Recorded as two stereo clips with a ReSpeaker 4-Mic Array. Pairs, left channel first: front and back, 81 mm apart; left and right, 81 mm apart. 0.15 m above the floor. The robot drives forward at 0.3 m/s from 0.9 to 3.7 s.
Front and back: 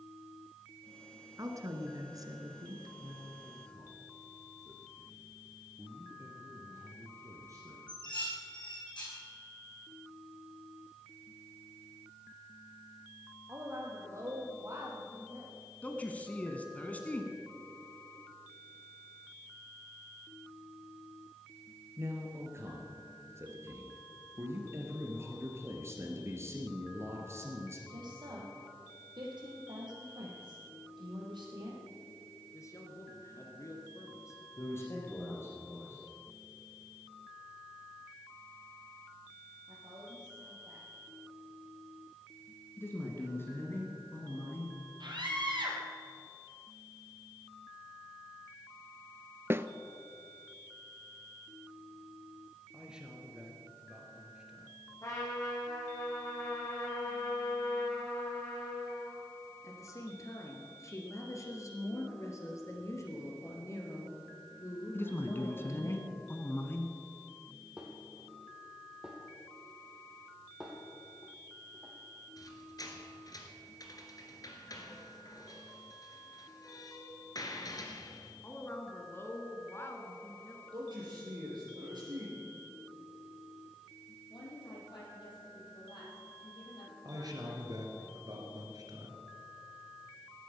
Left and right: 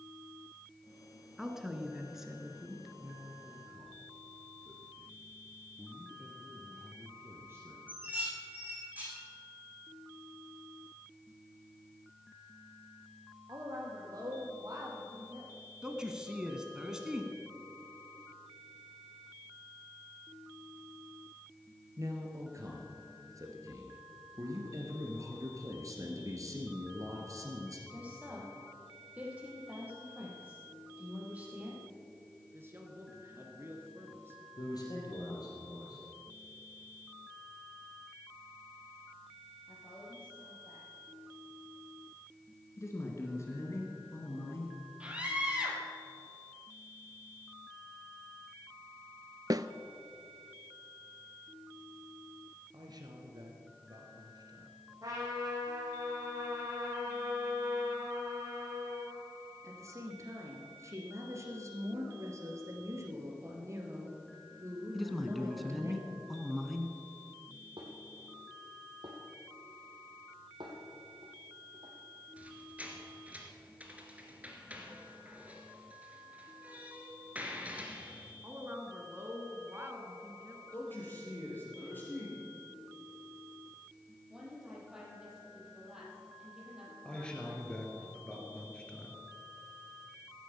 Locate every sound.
1.4 s a woman speaking: 175° right, 1.8 m
3.0 s a man speaking: 140° right, 2 m; by 7.8 s 145° right, 2.5 m
7.9 s dishes clattering: 20° right, 5.5 m
13.5 s a woman speaking: 130° right, 4.5 m
15.8 s a man speaking: 25° right, 1.2 m
22.0 s a man speaking: 130° right, 2.5 m
27.9 s a woman speaking: 165° right, 4.5 m
32.5 s a man speaking: 35° right, 2.5 m
34.6 s a man speaking: 55° left, 3.5 m
39.7 s a woman speaking: 145° left, 4.5 m
42.8 s a man speaking: 50° left, 2.5 m
45.0 s a scream: 165° right, 3.5 m
49.5 s a snare drum: 125° right, 0.5 m
52.7 s a man speaking: 100° right, 2 m
55.0 s a trumpet: 50° right, 4.5 m
59.6 s a woman speaking: 45° right, 3 m
64.9 s a man speaking: straight ahead, 1.2 m
67.8 s dishes clattering: 100° right, 3 m
72.4 s a squeak: 20° right, 1.8 m
78.4 s a woman speaking: 40° right, 2.0 m
80.7 s a man speaking: 155° left, 5 m
84.3 s a woman speaking: 10° right, 6 m
87.0 s a man speaking: 165° left, 2.5 m